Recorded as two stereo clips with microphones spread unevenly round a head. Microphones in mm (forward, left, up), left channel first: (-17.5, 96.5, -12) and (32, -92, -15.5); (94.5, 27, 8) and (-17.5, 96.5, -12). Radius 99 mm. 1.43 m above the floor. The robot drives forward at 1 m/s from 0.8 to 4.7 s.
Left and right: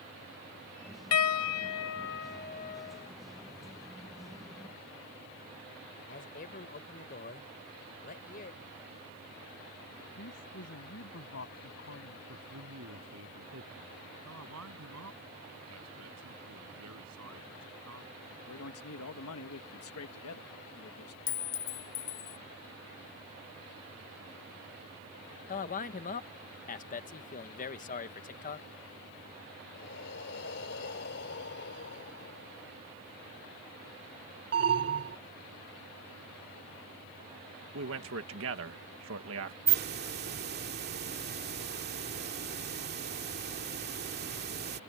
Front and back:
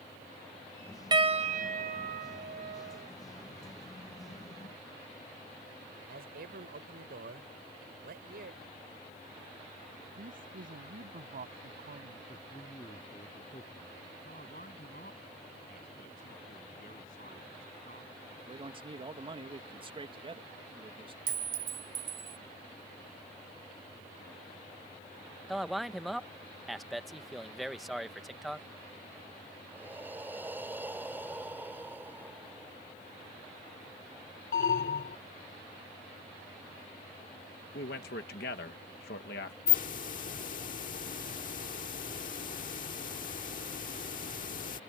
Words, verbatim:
As Abram opened the door, what year? This is a LibriVox recording for three years old. Oh, why do you not? That's been something very sorry. We're going to need all the money we can scrape together. We're just... Shall I wind him up? Asked Betsy, feeling very sorry for TikTok. We went through it together shortly after.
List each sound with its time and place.
1.1 s a piano: 90° left; by 3.1 s 155° left
6.1 s a man speaking: 155° left
10.2 s a man speaking: 135° left
12.3 s a man speaking: 95° right
14.2 s a man speaking: 85° right
18.5 s a man speaking: 95° left
21.3 s a clink: 130° left
25.5 s a man speaking: 55° left
29.7 s breathing: 70° left
34.5 s an alarm: 45° right
37.7 s a man speaking: 55° right
39.7 s a hiss: 40° right